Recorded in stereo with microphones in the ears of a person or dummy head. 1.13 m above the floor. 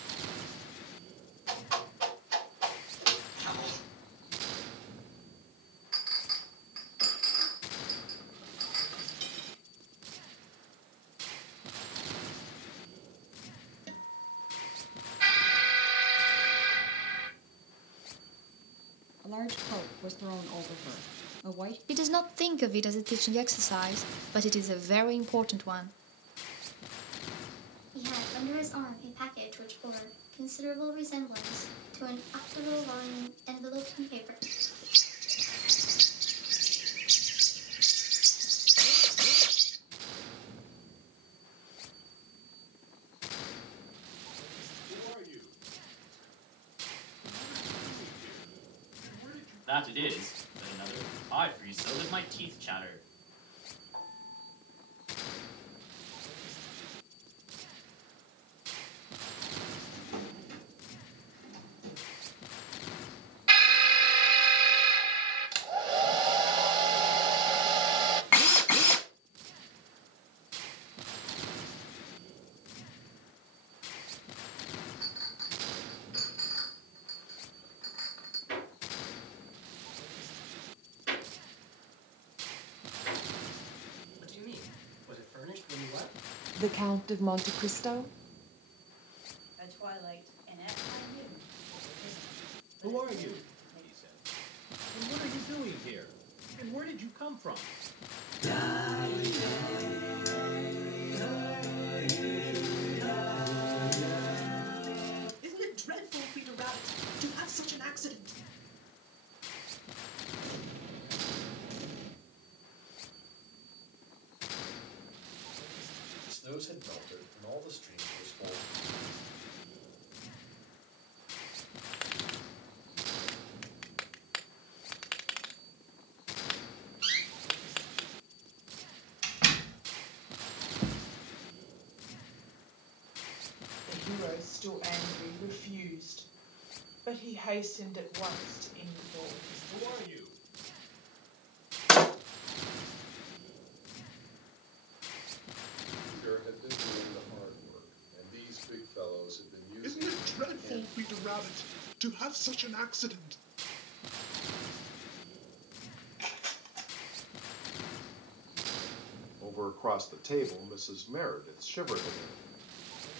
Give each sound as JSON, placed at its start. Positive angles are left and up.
{"t": 1.5, "sound": "a whoosh", "side_deg": -75, "distance_m": 1.4}
{"t": 5.9, "sound": "a clink", "side_deg": -55, "distance_m": 1.7}
{"t": 9.2, "sound": "cutlery clinking", "side_deg": -65, "distance_m": 3.5}
{"t": 13.9, "sound": "a guitar", "side_deg": -30, "distance_m": 0.9}
{"t": 15.2, "sound": "an alarm", "side_deg": -85, "distance_m": 4.5}
{"t": 19.2, "sound": "a woman speaking", "side_deg": -25, "distance_m": 1.0}
{"t": 21.9, "sound": "a woman speaking", "side_deg": -60, "distance_m": 0.6}
{"t": 27.9, "sound": "a woman speaking", "side_deg": -85, "distance_m": 5.5}
{"t": 34.4, "sound": "a bird", "side_deg": -40, "distance_m": 0.7}
{"t": 38.8, "sound": "a drill", "side_deg": -30, "distance_m": 0.7}
{"t": 44.9, "sound": "a man speaking", "side_deg": -80, "distance_m": 3.5}
{"t": 49.7, "sound": "a man speaking", "side_deg": -50, "distance_m": 2.5}
{"t": 53.9, "sound": "a piano", "side_deg": -85, "distance_m": 4.5}
{"t": 59.9, "sound": "a drawer", "side_deg": -60, "distance_m": 1.8}
{"t": 63.5, "sound": "an alarm", "side_deg": -20, "distance_m": 1.1}
{"t": 65.5, "sound": "a hair dryer", "side_deg": -20, "distance_m": 0.7}
{"t": 68.3, "sound": "a drill", "side_deg": 10, "distance_m": 0.8}
{"t": 75.0, "sound": "a clink", "side_deg": -35, "distance_m": 2.0}
{"t": 78.5, "sound": "hammering", "side_deg": -65, "distance_m": 5.0}
{"t": 84.2, "sound": "a man speaking", "side_deg": -85, "distance_m": 5.5}
{"t": 86.6, "sound": "a woman speaking", "side_deg": -20, "distance_m": 1.0}
{"t": 89.6, "sound": "a woman speaking", "side_deg": -75, "distance_m": 5.0}
{"t": 92.8, "sound": "a man speaking", "side_deg": -55, "distance_m": 1.0}
{"t": 98.4, "sound": "singing", "side_deg": 20, "distance_m": 0.6}
{"t": 105.4, "sound": "a man speaking", "side_deg": -80, "distance_m": 3.0}
{"t": 110.4, "sound": "an explosion", "side_deg": -30, "distance_m": 0.8}
{"t": 116.3, "sound": "a man speaking", "side_deg": -80, "distance_m": 5.0}
{"t": 121.9, "sound": "tapping", "side_deg": 0, "distance_m": 0.6}
{"t": 127.0, "sound": "a door slam", "side_deg": -75, "distance_m": 3.0}
{"t": 130.8, "sound": "a thud", "side_deg": -10, "distance_m": 0.7}
{"t": 133.9, "sound": "a woman speaking", "side_deg": -35, "distance_m": 2.5}
{"t": 139.7, "sound": "a man speaking", "side_deg": -75, "distance_m": 3.5}
{"t": 141.9, "sound": "a door slam", "side_deg": 0, "distance_m": 0.6}
{"t": 146.1, "sound": "a man speaking", "side_deg": -85, "distance_m": 4.5}
{"t": 149.8, "sound": "a man speaking", "side_deg": -35, "distance_m": 0.9}
{"t": 156.0, "sound": "tearing paper", "side_deg": -40, "distance_m": 1.2}
{"t": 159.4, "sound": "a man speaking", "side_deg": -25, "distance_m": 1.5}